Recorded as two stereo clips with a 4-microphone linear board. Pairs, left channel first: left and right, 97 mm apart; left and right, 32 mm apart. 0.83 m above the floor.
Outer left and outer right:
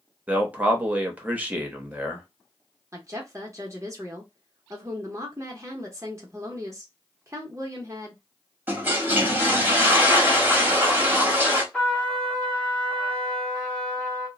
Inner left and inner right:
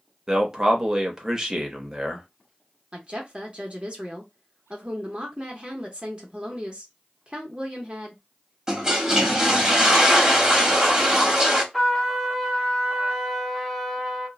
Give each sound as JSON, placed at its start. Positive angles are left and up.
{"t": 0.3, "sound": "a man speaking", "side_deg": -15, "distance_m": 0.8}
{"t": 2.9, "sound": "a woman speaking", "side_deg": -30, "distance_m": 0.8}
{"t": 8.7, "sound": "a toilet flushing", "side_deg": -15, "distance_m": 0.8}
{"t": 11.7, "sound": "a trumpet", "side_deg": 10, "distance_m": 0.8}